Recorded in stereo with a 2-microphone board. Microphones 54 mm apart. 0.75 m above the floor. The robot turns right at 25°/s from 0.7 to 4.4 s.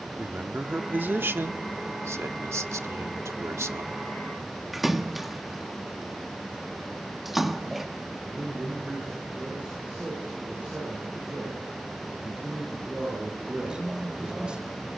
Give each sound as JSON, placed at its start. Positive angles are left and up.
{"t": 0.2, "sound": "a man speaking", "azimuth_deg": -145, "distance_m": 1.3}
{"t": 4.7, "sound": "a splash", "side_deg": -5, "distance_m": 1.4}
{"t": 8.2, "sound": "a man speaking", "side_deg": -25, "distance_m": 9.0}
{"t": 13.6, "sound": "a man speaking", "side_deg": -15, "distance_m": 4.5}